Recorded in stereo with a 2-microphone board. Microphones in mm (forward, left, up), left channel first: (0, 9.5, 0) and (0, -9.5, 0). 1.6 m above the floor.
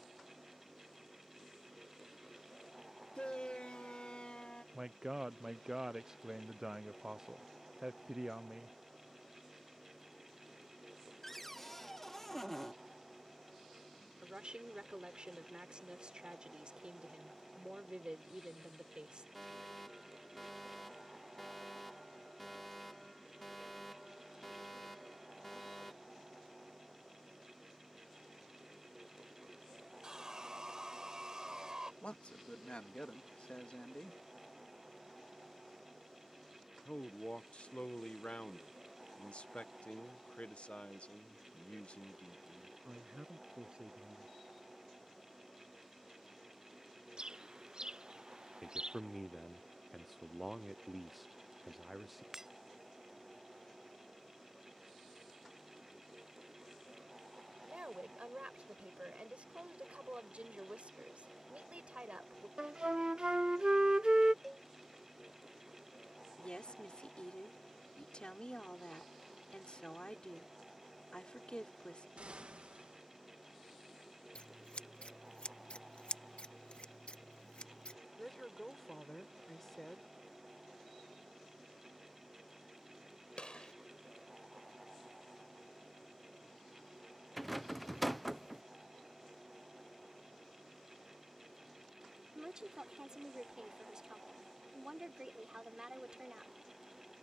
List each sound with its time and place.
3.1 s a shout: 65° left (ahead or behind)
4.7 s a man speaking: 25° right (ahead or behind)
11.2 s a cupboard door: 15° left (ahead or behind)
14.2 s a woman speaking: 50° right (ahead or behind)
19.4 s a fire alarm: 5° left (ahead or behind)
30.0 s sawing: 35° right (ahead or behind)
32.0 s a man speaking: 85° left
36.9 s a man speaking: 85° left
42.8 s a man speaking: 45° right (ahead or behind)
47.2 s a bird: 50° right (ahead or behind)
48.6 s a man speaking: 5° right (ahead or behind)
52.3 s breaking glass: 20° right (ahead or behind)
57.6 s a woman speaking: 80° right
62.6 s a flute: 40° right (ahead or behind)
64.4 s a cowbell: 10° right (ahead or behind)
66.4 s a woman speaking: 55° left (ahead or behind)
72.2 s an explosion: 80° right
74.3 s scissors: 75° left (ahead or behind)
78.2 s a woman speaking: 20° left (ahead or behind)
83.4 s a gunshot: 65° left (ahead or behind)
87.4 s a rattle: 5° left (ahead or behind)
92.3 s a woman speaking: 35° right (ahead or behind)